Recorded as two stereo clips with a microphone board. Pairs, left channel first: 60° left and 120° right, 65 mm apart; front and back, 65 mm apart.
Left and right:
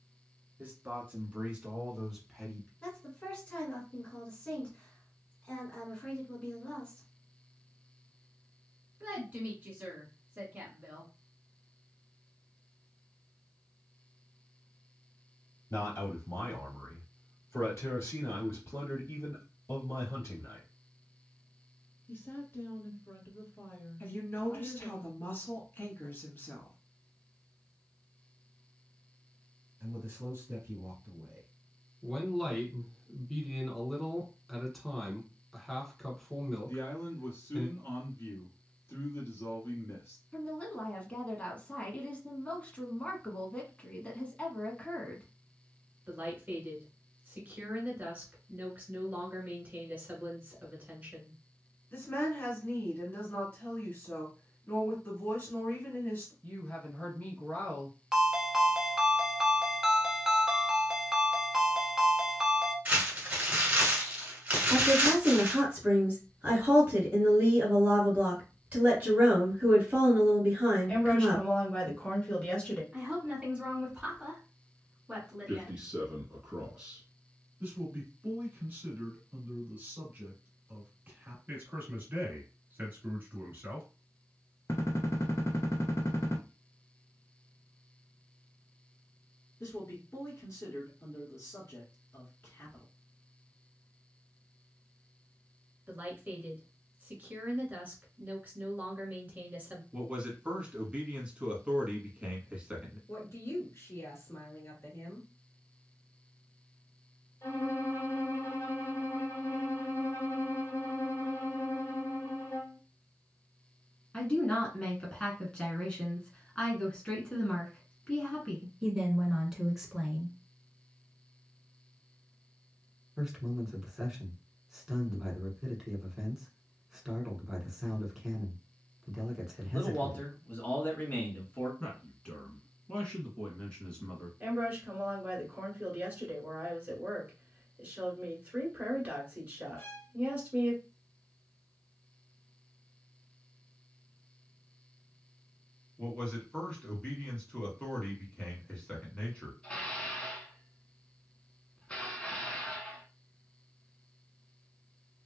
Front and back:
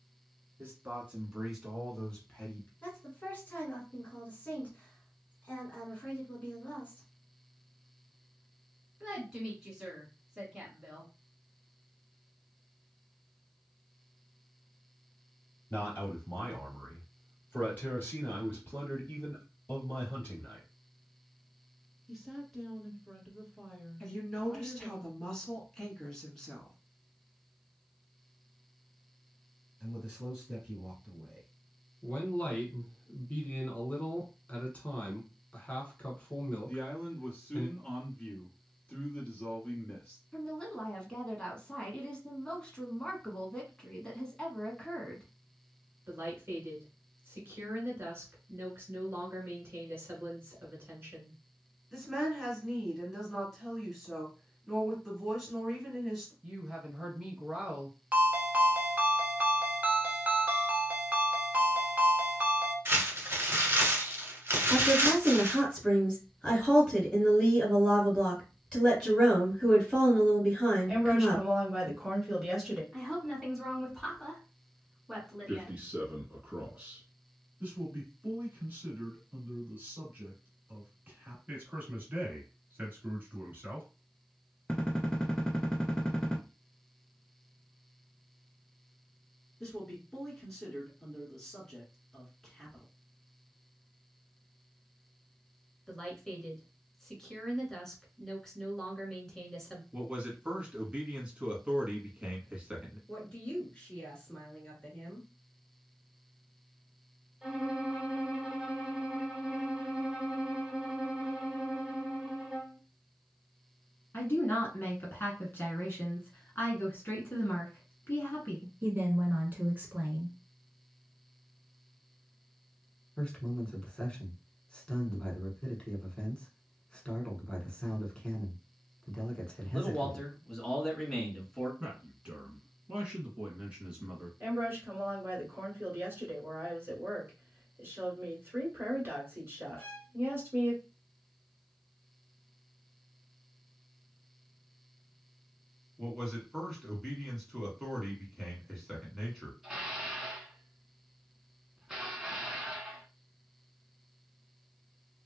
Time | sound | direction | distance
0.6 | a man speaking | 150° right | 1.4 m
2.8 | a woman speaking | 10° left | 1.5 m
9.0 | a woman speaking | 100° right | 1.4 m
15.7 | a man speaking | 55° left | 1.5 m
22.1 | a woman speaking | 90° left | 1.4 m
24.0 | a woman speaking | 75° left | 1.2 m
29.8 | a man speaking | 110° right | 1.8 m
32.0 | a man speaking | 25° right | 1.1 m
36.7 | a man speaking | 60° left | 1.4 m
40.3 | a woman speaking | 45° left | 1.0 m
46.1 | a woman speaking | 165° right | 1.7 m
51.9 | a woman speaking | 95° left | 1.9 m
56.4 | a woman speaking | 105° left | 1.5 m
58.1 | a ringtone | 175° left | 0.8 m
62.9 | crumpling | 160° right | 2 m
64.7 | a woman speaking | 80° right | 1.5 m
70.9 | a woman speaking | 100° left | 1.6 m
72.9 | a woman speaking | 95° right | 1.7 m
75.5 | a man speaking | 140° right | 1.0 m
77.6 | a man speaking | 145° right | 1.8 m
81.5 | a man speaking | 140° right | 1.9 m
84.7 | a gunshot | 75° left | 0.6 m
89.6 | a man speaking | 80° left | 1.4 m
95.9 | a woman speaking | 80° right | 1.3 m
99.9 | a man speaking | 140° right | 1.1 m
103.1 | a woman speaking | 65° left | 1.6 m
107.4 | a violin | 100° left | 1.1 m
114.1 | a woman speaking | 5° right | 1.7 m
118.8 | a woman speaking | 170° left | 1.4 m
123.2 | a man speaking | 50° right | 1.1 m
129.7 | a man speaking | 80° left | 1.2 m
131.8 | a man speaking | 125° left | 1.6 m
134.4 | a woman speaking | 160° right | 1.6 m
139.8 | a violin | 40° left | 0.9 m
146.0 | a man speaking | 85° left | 1.5 m
149.6 | dishes clattering | 110° left | 0.9 m